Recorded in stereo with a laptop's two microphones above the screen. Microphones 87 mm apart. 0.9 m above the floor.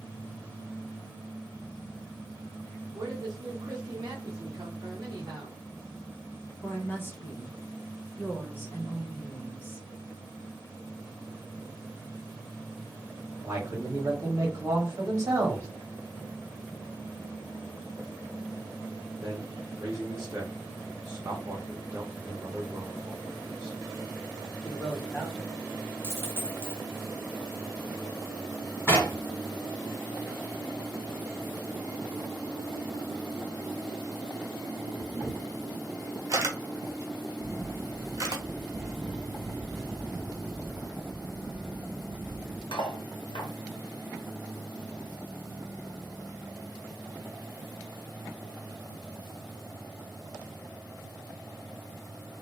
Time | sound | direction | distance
2.9 | a man speaking | 45° right (ahead or behind) | 0.7 m
6.6 | a woman speaking | 25° left (ahead or behind) | 0.5 m
13.4 | a man speaking | 35° right (ahead or behind) | 1.4 m
19.2 | a man speaking | 35° right (ahead or behind) | 0.5 m
24.6 | a man speaking | centre (ahead or behind) | 1.4 m
26.0 | a dropped coin | 30° right (ahead or behind) | 0.5 m
28.9 | knocking | 30° left (ahead or behind) | 1.4 m
35.0 | a camera shutter | 40° right (ahead or behind) | 0.7 m
37.4 | a camera shutter | 5° left (ahead or behind) | 0.6 m
42.7 | cutlery clinking | 75° left (ahead or behind) | 0.7 m